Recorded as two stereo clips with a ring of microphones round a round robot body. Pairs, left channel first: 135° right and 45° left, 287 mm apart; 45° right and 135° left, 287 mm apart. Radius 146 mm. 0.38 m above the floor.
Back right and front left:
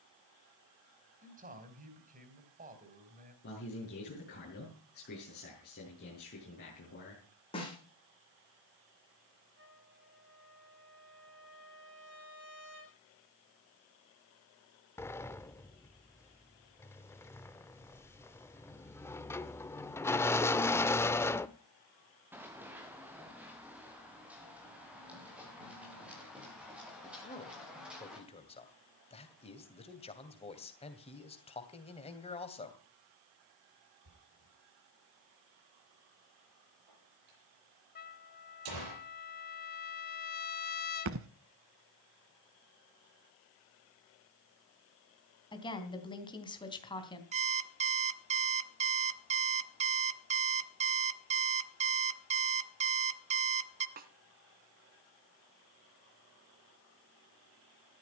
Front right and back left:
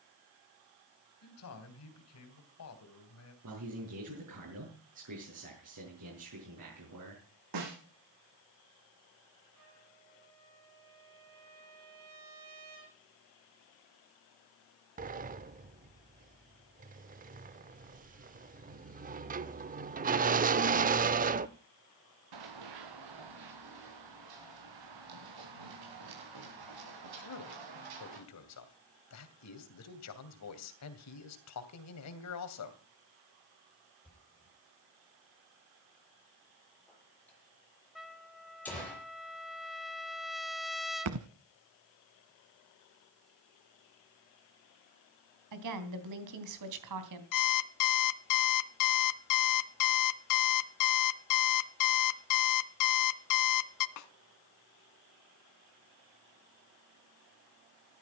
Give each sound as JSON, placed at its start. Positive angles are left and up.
{"t": 1.2, "sound": "a man speaking", "azimuth_deg": -15, "distance_m": 3.5}
{"t": 3.4, "sound": "a man speaking", "azimuth_deg": 170, "distance_m": 6.0}
{"t": 7.5, "sound": "a snare drum", "azimuth_deg": 150, "distance_m": 8.0}
{"t": 9.6, "sound": "a trumpet", "azimuth_deg": 95, "distance_m": 7.5}
{"t": 15.0, "sound": "a sliding door", "azimuth_deg": 150, "distance_m": 0.7}
{"t": 22.3, "sound": "running footsteps", "azimuth_deg": 130, "distance_m": 2.5}
{"t": 27.2, "sound": "a man speaking", "azimuth_deg": -65, "distance_m": 2.5}
{"t": 34.0, "sound": "a door slam", "azimuth_deg": 40, "distance_m": 8.0}
{"t": 38.0, "sound": "a trumpet", "azimuth_deg": -135, "distance_m": 1.2}
{"t": 41.0, "sound": "a thud", "azimuth_deg": 95, "distance_m": 0.8}
{"t": 45.5, "sound": "a woman speaking", "azimuth_deg": 150, "distance_m": 3.0}
{"t": 47.3, "sound": "an alarm clock", "azimuth_deg": -25, "distance_m": 0.7}
{"t": 54.0, "sound": "a snare drum", "azimuth_deg": -15, "distance_m": 1.4}